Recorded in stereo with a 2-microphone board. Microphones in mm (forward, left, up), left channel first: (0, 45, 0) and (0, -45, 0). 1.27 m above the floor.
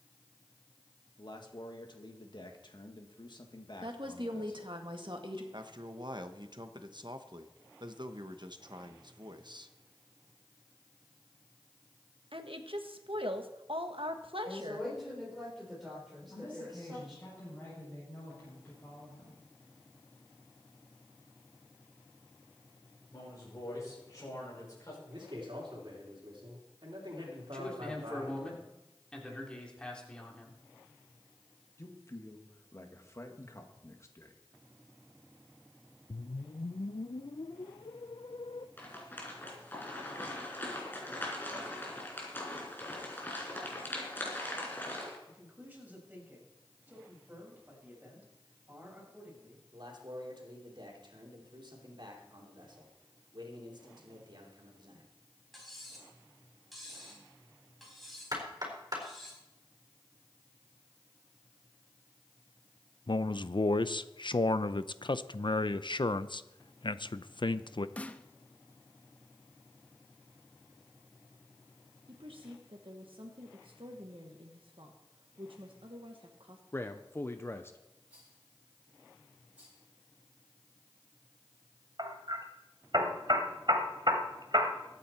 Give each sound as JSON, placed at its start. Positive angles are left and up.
{"t": 1.2, "sound": "a man speaking", "side_deg": 55, "distance_m": 2.0}
{"t": 3.8, "sound": "a woman speaking", "side_deg": -65, "distance_m": 2.0}
{"t": 5.5, "sound": "a man speaking", "side_deg": -55, "distance_m": 1.1}
{"t": 12.3, "sound": "a woman speaking", "side_deg": -80, "distance_m": 1.4}
{"t": 14.4, "sound": "a woman speaking", "side_deg": 0, "distance_m": 4.0}
{"t": 16.3, "sound": "a woman speaking", "side_deg": 20, "distance_m": 7.0}
{"t": 23.1, "sound": "a man speaking", "side_deg": 40, "distance_m": 6.0}
{"t": 25.1, "sound": "a man speaking", "side_deg": -60, "distance_m": 3.5}
{"t": 27.5, "sound": "a man speaking", "side_deg": 10, "distance_m": 3.5}
{"t": 31.8, "sound": "a man speaking", "side_deg": 30, "distance_m": 1.8}
{"t": 36.1, "sound": "a whoosh", "side_deg": 70, "distance_m": 0.5}
{"t": 38.8, "sound": "a rattle", "side_deg": 20, "distance_m": 3.5}
{"t": 45.3, "sound": "a man speaking", "side_deg": -20, "distance_m": 6.0}
{"t": 49.7, "sound": "a man speaking", "side_deg": -60, "distance_m": 3.0}
{"t": 55.5, "sound": "cutlery clinking", "side_deg": 0, "distance_m": 6.5}
{"t": 58.3, "sound": "knocking", "side_deg": -45, "distance_m": 4.0}
{"t": 63.1, "sound": "a man speaking", "side_deg": 60, "distance_m": 0.5}
{"t": 68.0, "sound": "a snare drum", "side_deg": 15, "distance_m": 0.6}
{"t": 72.1, "sound": "a woman speaking", "side_deg": -75, "distance_m": 1.4}
{"t": 76.7, "sound": "a man speaking", "side_deg": 25, "distance_m": 0.7}
{"t": 78.1, "sound": "a rattle", "side_deg": -15, "distance_m": 9.5}
{"t": 82.0, "sound": "hammering", "side_deg": -55, "distance_m": 1.8}